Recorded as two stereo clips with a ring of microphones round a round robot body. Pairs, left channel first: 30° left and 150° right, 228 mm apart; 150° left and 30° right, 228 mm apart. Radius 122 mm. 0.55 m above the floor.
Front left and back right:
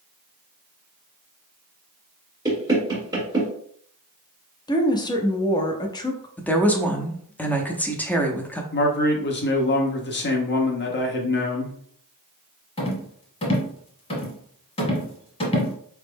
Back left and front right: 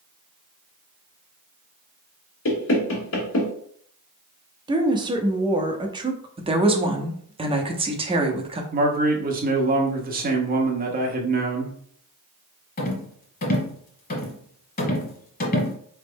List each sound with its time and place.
2.5 s knocking: 140° left, 1.7 m
4.7 s a woman speaking: 5° right, 0.6 m
6.4 s a woman speaking: 45° right, 0.7 m
8.7 s a man speaking: 10° left, 0.9 m
12.8 s a rattle: 95° left, 0.8 m